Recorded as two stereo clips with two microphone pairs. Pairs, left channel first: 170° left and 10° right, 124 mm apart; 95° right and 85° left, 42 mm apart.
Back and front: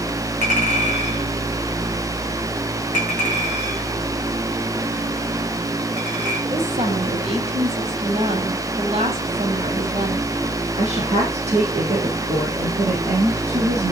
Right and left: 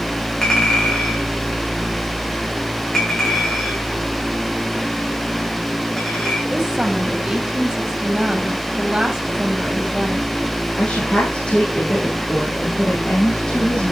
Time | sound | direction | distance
0.4 | a clink | 20° right | 8 m
6.5 | a woman speaking | 15° left | 4.5 m
10.8 | a woman speaking | 30° right | 4.5 m